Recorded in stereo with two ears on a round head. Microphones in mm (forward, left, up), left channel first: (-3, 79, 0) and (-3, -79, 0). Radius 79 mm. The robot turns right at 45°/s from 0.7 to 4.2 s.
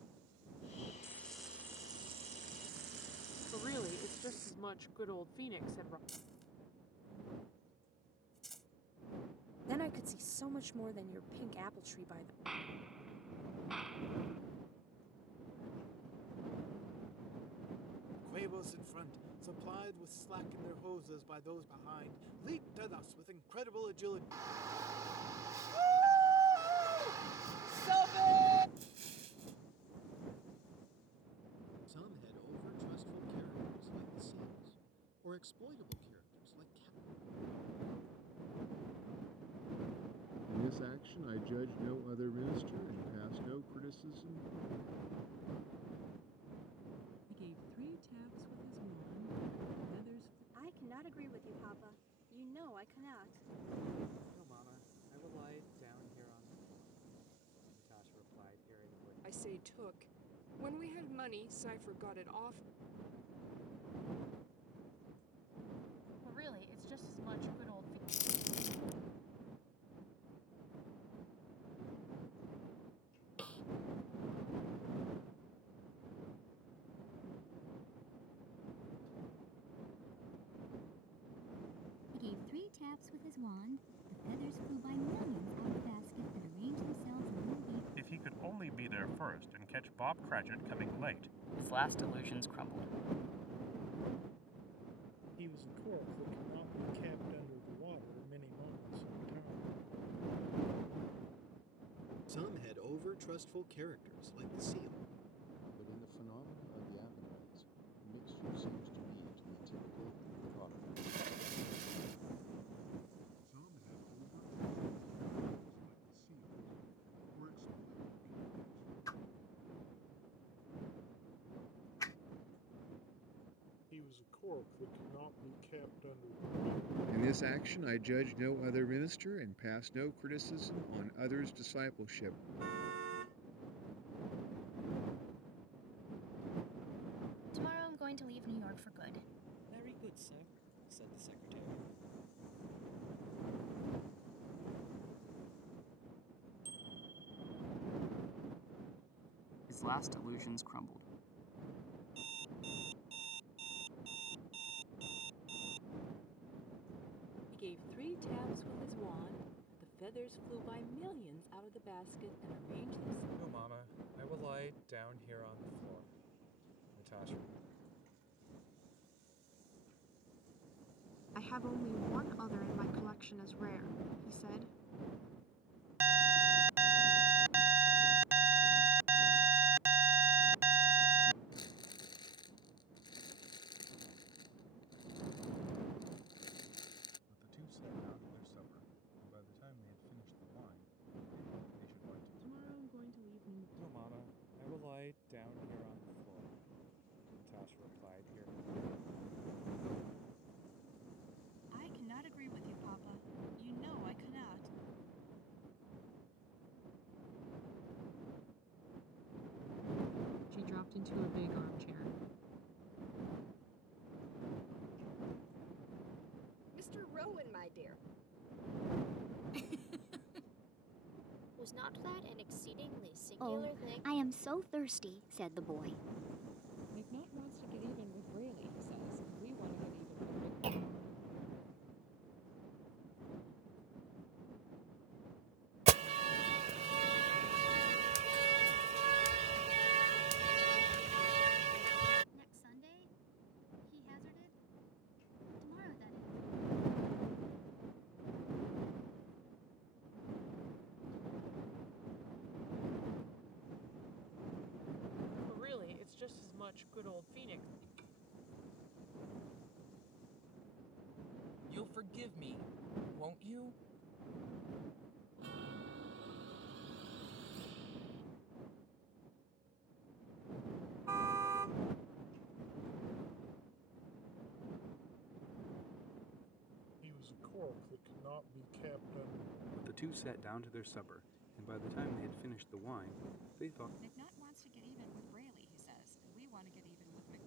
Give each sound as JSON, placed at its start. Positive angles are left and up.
{"t": 1.0, "sound": "frying", "azimuth_deg": 165}
{"t": 3.5, "sound": "a woman speaking", "side_deg": 20}
{"t": 6.1, "sound": "crumpling", "side_deg": 0}
{"t": 9.7, "sound": "a woman speaking", "side_deg": -20}
{"t": 12.4, "sound": "a gunshot", "side_deg": 0}
{"t": 18.2, "sound": "a man speaking", "side_deg": -35}
{"t": 24.3, "sound": "a shout", "side_deg": -20}
{"t": 28.8, "sound": "an explosion", "side_deg": -35}
{"t": 31.9, "sound": "a man speaking", "side_deg": -80}
{"t": 35.9, "sound": "a thud", "side_deg": 45}
{"t": 40.5, "sound": "a man speaking", "side_deg": -30}
{"t": 47.3, "sound": "a woman speaking", "side_deg": -75}
{"t": 50.5, "sound": "a woman speaking", "side_deg": -15}
{"t": 54.3, "sound": "a man speaking", "side_deg": -30}
{"t": 59.2, "sound": "a woman speaking", "side_deg": -45}
{"t": 66.2, "sound": "a woman speaking", "side_deg": -25}
{"t": 68.1, "sound": "a crack", "side_deg": 45}
{"t": 73.4, "sound": "a snare drum", "side_deg": 5}
{"t": 82.1, "sound": "a woman speaking", "side_deg": -60}
{"t": 88.0, "sound": "a man speaking", "side_deg": -15}
{"t": 91.6, "sound": "a man speaking", "side_deg": 10}
{"t": 95.4, "sound": "a man speaking", "side_deg": -75}
{"t": 102.3, "sound": "a man speaking", "side_deg": -45}
{"t": 105.8, "sound": "a man speaking", "side_deg": 25}
{"t": 111.0, "sound": "a splash", "side_deg": -55}
{"t": 113.5, "sound": "a man speaking", "side_deg": -70}
{"t": 119.1, "sound": "a whoosh", "side_deg": 20}
{"t": 123.9, "sound": "a man speaking", "side_deg": 40}
{"t": 127.1, "sound": "a man speaking", "side_deg": -80}
{"t": 132.6, "sound": "a car horn", "side_deg": -85}
{"t": 137.5, "sound": "a woman speaking", "side_deg": -70}
{"t": 139.7, "sound": "a man speaking", "side_deg": -80}
{"t": 146.7, "sound": "a bicycle bell", "side_deg": -15}
{"t": 149.7, "sound": "a man speaking", "side_deg": 20}
{"t": 152.2, "sound": "an alarm clock", "side_deg": -35}
{"t": 157.5, "sound": "a woman speaking", "side_deg": 10}
{"t": 163.4, "sound": "a man speaking", "side_deg": -40}
{"t": 171.3, "sound": "a woman speaking", "side_deg": 5}
{"t": 176.0, "sound": "an alarm", "side_deg": -15}
{"t": 181.5, "sound": "crumpling", "side_deg": 25}
{"t": 187.3, "sound": "a man speaking", "side_deg": -25}
{"t": 192.4, "sound": "a woman speaking", "side_deg": -40}
{"t": 193.8, "sound": "a man speaking", "side_deg": -15}
{"t": 201.7, "sound": "a woman speaking", "side_deg": -45}
{"t": 210.5, "sound": "a woman speaking", "side_deg": -65}
{"t": 216.7, "sound": "a woman speaking", "side_deg": -50}
{"t": 219.5, "sound": "a giggle", "side_deg": 0}
{"t": 221.6, "sound": "a woman speaking", "side_deg": -30}
{"t": 223.4, "sound": "a woman speaking", "side_deg": -5}
{"t": 226.9, "sound": "a woman speaking", "side_deg": -40}
{"t": 230.6, "sound": "a clunk", "side_deg": -35}
{"t": 235.9, "sound": "an alarm", "side_deg": -40}
{"t": 242.3, "sound": "a woman speaking", "side_deg": -75}
{"t": 255.5, "sound": "a woman speaking", "side_deg": -35}
{"t": 257.8, "sound": "a cupboard door", "side_deg": -70}
{"t": 261.7, "sound": "a woman speaking", "side_deg": -40}
{"t": 265.4, "sound": "a chime", "side_deg": -80}
{"t": 271.1, "sound": "a car horn", "side_deg": -15}
{"t": 277.0, "sound": "a man speaking", "side_deg": -35}
{"t": 279.8, "sound": "a man speaking", "side_deg": 10}
{"t": 284.0, "sound": "a woman speaking", "side_deg": -45}